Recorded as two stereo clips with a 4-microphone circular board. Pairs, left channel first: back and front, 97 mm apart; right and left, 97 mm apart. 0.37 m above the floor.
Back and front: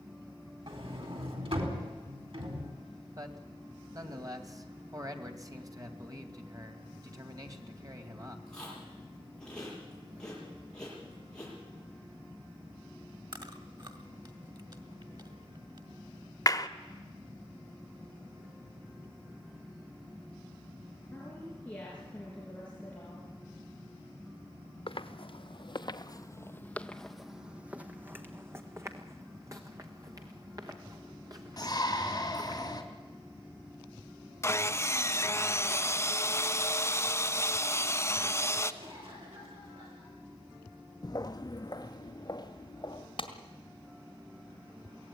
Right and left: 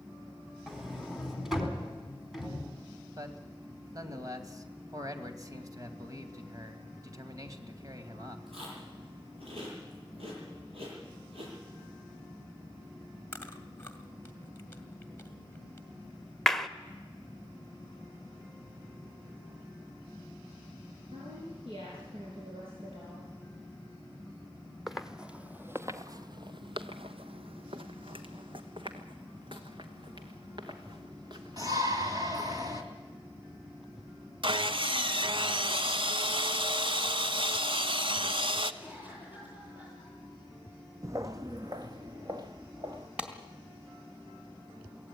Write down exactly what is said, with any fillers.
But nonetheless, poor Edward seems to have believed in her determination to carry him off. Yeah, I'm going to do the rest of the job.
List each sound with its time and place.
0.7 s a sliding door: 5° left, 4 m
3.2 s a man speaking: 45° left, 2 m
8.5 s chewing: 100° left, 10 m
13.3 s chewing: 25° right, 1.7 m
16.5 s a clap: 175° right, 0.8 m
21.1 s a woman speaking: 105° left, 5.5 m
24.9 s footsteps: straight behind, 1.1 m; by 32.6 s 45° left, 3.5 m
31.6 s a shout: 135° left, 2.5 m
34.4 s sawing: 120° left, 0.7 m
38.8 s a cough: 20° left, 10 m
41.0 s footsteps: 145° left, 0.7 m; by 43.1 s 135° left, 2.5 m
43.2 s a clap: 170° left, 2 m